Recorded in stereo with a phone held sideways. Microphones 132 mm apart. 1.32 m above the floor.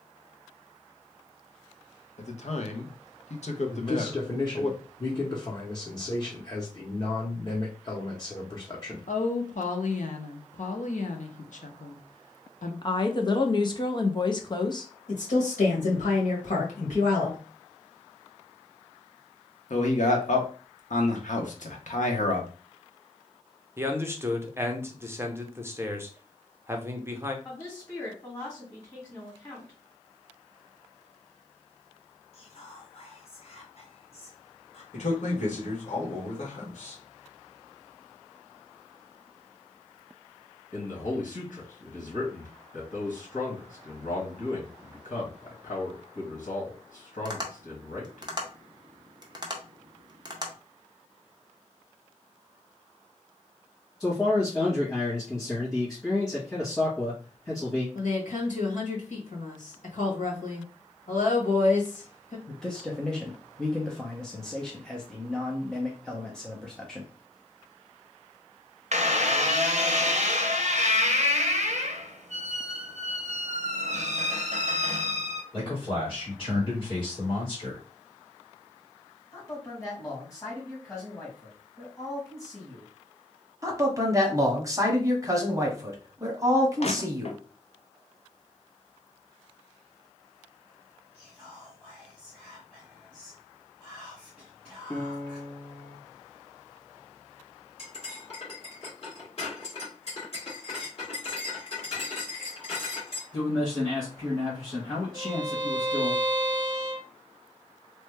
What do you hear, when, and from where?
2.2 s a man speaking: 60° left (ahead or behind), 0.6 m
3.7 s a man speaking: 25° left (ahead or behind), 0.7 m
9.1 s a woman speaking: 70° left (ahead or behind), 0.7 m
12.8 s a woman speaking: 35° left (ahead or behind), 0.6 m
15.1 s a woman speaking: 65° left (ahead or behind), 1.7 m
19.7 s a man speaking: 70° left (ahead or behind), 0.7 m
23.8 s a man speaking: 20° right (ahead or behind), 0.6 m
27.4 s a woman speaking: 25° left (ahead or behind), 2 m
32.3 s whispering: 50° left (ahead or behind), 1.1 m
34.9 s a man speaking: 60° left (ahead or behind), 1.6 m
40.7 s a man speaking: 80° left, 1.4 m
47.2 s tapping: 35° right (ahead or behind), 0.6 m
54.0 s a man speaking: 20° left (ahead or behind), 1.7 m
58.0 s a woman speaking: 70° left (ahead or behind), 1.6 m
62.5 s a man speaking: 5° left (ahead or behind), 0.6 m
68.9 s a squeak: 60° right (ahead or behind), 0.6 m
75.5 s a man speaking: 40° left (ahead or behind), 2 m
79.3 s a man speaking: 25° left (ahead or behind), 1.9 m
83.6 s a man speaking: 25° right (ahead or behind), 1.0 m
86.8 s crushing: 55° left (ahead or behind), 0.5 m
91.1 s whispering: 10° left (ahead or behind), 1.3 m
94.9 s a piano: 20° left (ahead or behind), 1.6 m
97.8 s cutlery clinking: 50° left (ahead or behind), 1.9 m
103.3 s a man speaking: 15° left (ahead or behind), 1.7 m
105.1 s a violin: 30° right (ahead or behind), 0.8 m